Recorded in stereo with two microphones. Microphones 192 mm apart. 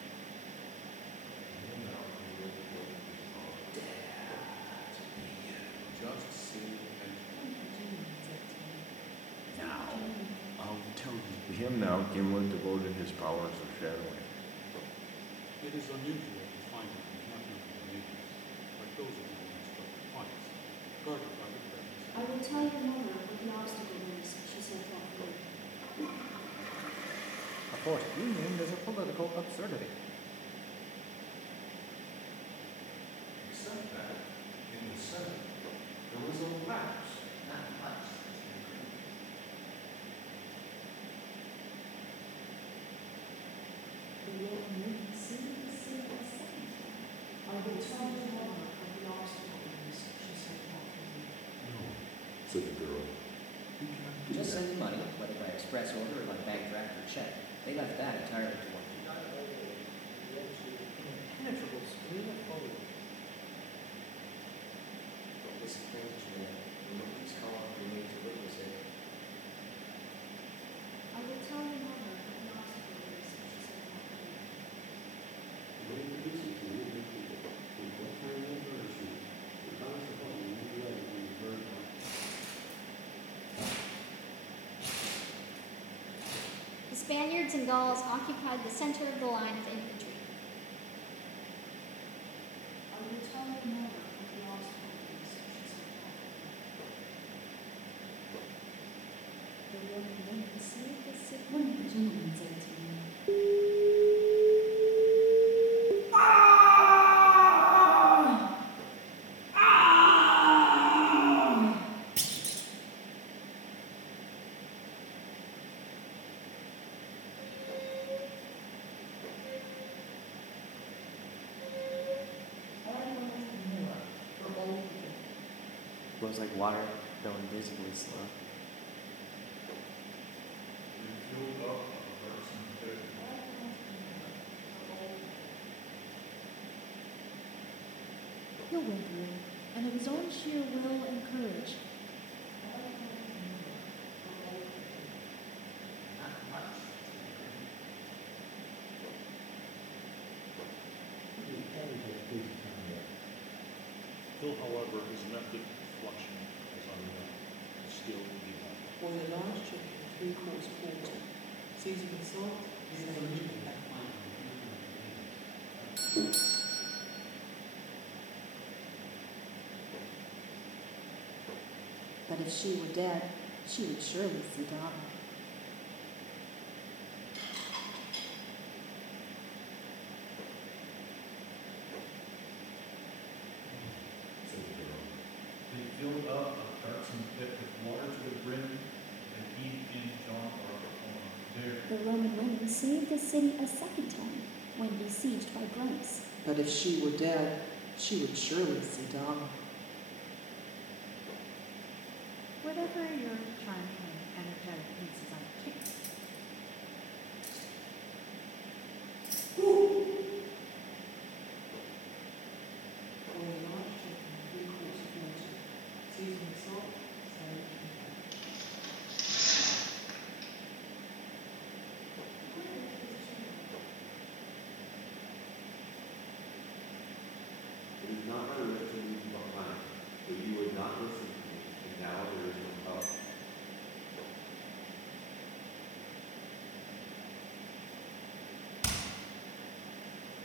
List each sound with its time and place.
1.5 s a man speaking: 40° left (ahead or behind), 3 m; by 3.6 s 75° left (ahead or behind), 3.5 m
3.7 s whispering: 10° right (ahead or behind), 2 m
5.9 s a man speaking: 45° left (ahead or behind), 1.4 m
7.3 s a woman speaking: 30° left (ahead or behind), 1.1 m
9.5 s a man speaking: 5° left (ahead or behind), 0.7 m
11.5 s a man speaking: 5° right (ahead or behind), 0.7 m
15.6 s a man speaking: 30° left (ahead or behind), 1.2 m
22.1 s a woman speaking: 45° left (ahead or behind), 1.6 m
25.8 s a toilet flushing: 30° left (ahead or behind), 1.2 m
27.7 s a man speaking: 10° left (ahead or behind), 0.7 m
33.4 s a man speaking: 60° left (ahead or behind), 3.5 m
37.4 s a woman speaking: 75° left (ahead or behind), 4 m
44.2 s a woman speaking: 30° right (ahead or behind), 1.3 m
47.5 s a woman speaking: 20° left (ahead or behind), 4 m
51.6 s a man speaking: 10° left (ahead or behind), 0.9 m
54.3 s a man speaking: 25° left (ahead or behind), 1.0 m
58.9 s a man speaking: 70° left (ahead or behind), 2 m
61.0 s a man speaking: 35° left (ahead or behind), 1.1 m
65.6 s a man speaking: 60° left (ahead or behind), 3 m
71.1 s a woman speaking: 10° right (ahead or behind), 1.1 m
75.8 s a man speaking: 25° right (ahead or behind), 1.4 m
82.0 s crumpling: 60° left (ahead or behind), 3 m
86.9 s a woman speaking: 30° left (ahead or behind), 0.7 m
92.9 s a woman speaking: 75° left (ahead or behind), 3 m
99.7 s a woman speaking: 25° left (ahead or behind), 0.9 m
101.5 s a woman speaking: 10° right (ahead or behind), 1.5 m
103.3 s an alarm: 40° right (ahead or behind), 0.5 m
106.1 s a scream: 50° left (ahead or behind), 1.3 m
112.2 s a clunk: 35° right (ahead or behind), 0.8 m
117.3 s a squeak: 25° left (ahead or behind), 3 m
122.8 s a woman speaking: 45° left (ahead or behind), 3 m
126.2 s a man speaking: 25° left (ahead or behind), 0.6 m
131.0 s a man speaking: 45° left (ahead or behind), 4 m
133.2 s a woman speaking: 5° left (ahead or behind), 3.5 m
138.7 s a woman speaking: 20° left (ahead or behind), 0.6 m
142.6 s a woman speaking: 65° left (ahead or behind), 3.5 m
146.1 s a woman speaking: 15° right (ahead or behind), 3 m
151.4 s a man speaking: 50° right (ahead or behind), 2.5 m
154.4 s a man speaking: 35° left (ahead or behind), 0.8 m
159.0 s a woman speaking: 30° right (ahead or behind), 1.2 m
162.9 s a man speaking: 30° left (ahead or behind), 2.0 m
166.0 s a doorbell: 50° right (ahead or behind), 1.8 m
172.3 s a woman speaking: 25° right (ahead or behind), 0.6 m
177.3 s dishes clattering: 65° left (ahead or behind), 1.4 m
183.6 s a man speaking: 50° left (ahead or behind), 4 m
185.7 s a man speaking: 40° right (ahead or behind), 2.5 m
191.8 s a woman speaking: 35° right (ahead or behind), 0.7 m
196.4 s a woman speaking: 30° right (ahead or behind), 0.9 m
202.6 s a woman speaking: 10° left (ahead or behind), 0.7 m
205.8 s keys jangling: 20° right (ahead or behind), 1.3 m
209.6 s a shout: 5° right (ahead or behind), 2.5 m
213.3 s a woman speaking: 40° left (ahead or behind), 3.5 m
218.3 s tearing paper: 75° left (ahead or behind), 1.2 m
222.4 s a woman speaking: 30° right (ahead or behind), 4.5 m
228.0 s a man speaking: 45° left (ahead or behind), 1.1 m
233.0 s a bell: 30° left (ahead or behind), 1.3 m
238.8 s hammering: 35° left (ahead or behind), 2.5 m